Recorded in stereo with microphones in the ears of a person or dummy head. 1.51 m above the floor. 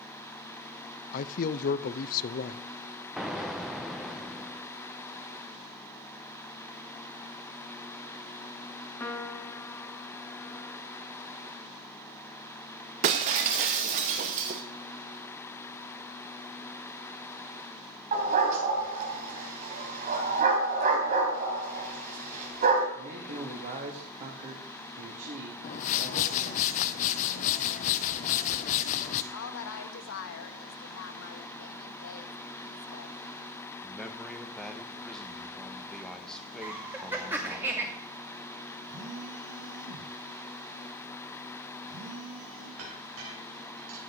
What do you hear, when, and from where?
1.1 s a man speaking: 45° left (ahead or behind), 0.5 m
3.2 s an explosion: centre (ahead or behind), 0.7 m
9.0 s a piano: 15° left (ahead or behind), 1.3 m
13.0 s breaking glass: 30° right (ahead or behind), 0.9 m
18.1 s a dog barking: 40° right (ahead or behind), 3.5 m
22.9 s a man speaking: 40° right (ahead or behind), 2 m
25.6 s a whoosh: 40° left (ahead or behind), 0.7 m
29.3 s a woman speaking: 75° left (ahead or behind), 1.7 m
33.8 s a man speaking: 5° left (ahead or behind), 1.5 m
36.6 s laughter: 15° right (ahead or behind), 2.5 m
38.9 s a phone buzzing: 75° right (ahead or behind), 3 m
42.8 s a clink: 80° right, 5 m